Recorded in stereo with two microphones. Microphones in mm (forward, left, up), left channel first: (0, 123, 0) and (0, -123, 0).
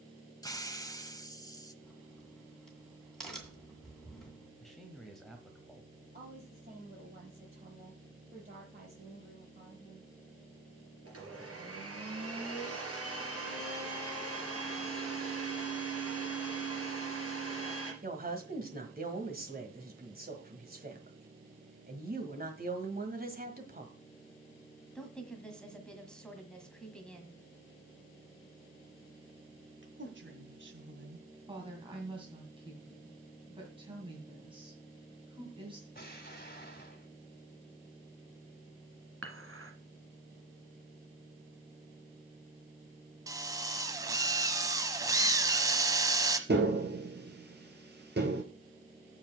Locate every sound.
0.4 s a hiss: 15° left (ahead or behind), 0.7 m
1.8 s a crack: centre (ahead or behind), 2.5 m
4.6 s a man speaking: centre (ahead or behind), 1.1 m
6.1 s a woman speaking: 40° right (ahead or behind), 5.5 m
11.1 s a blender: 70° right (ahead or behind), 3 m
18.0 s a woman speaking: 35° right (ahead or behind), 1.6 m
24.9 s a woman speaking: 5° left (ahead or behind), 1.4 m
29.8 s a woman speaking: 50° right (ahead or behind), 2 m
31.5 s a woman speaking: 20° right (ahead or behind), 2 m
36.0 s an explosion: 40° left (ahead or behind), 1.8 m
39.2 s dishes clattering: 60° right (ahead or behind), 1.5 m
43.3 s a drill: 15° right (ahead or behind), 0.9 m
46.5 s tapping: 45° right (ahead or behind), 1.6 m